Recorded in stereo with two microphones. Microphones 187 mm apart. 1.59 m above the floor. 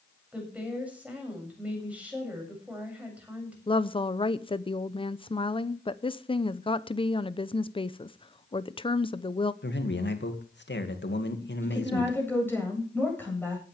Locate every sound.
0.3 s a woman speaking: 5° right (ahead or behind), 7 m
3.7 s a woman speaking: 30° left (ahead or behind), 0.8 m
9.6 s a man speaking: 70° left (ahead or behind), 2.5 m
11.6 s a woman speaking: 10° left (ahead or behind), 9.5 m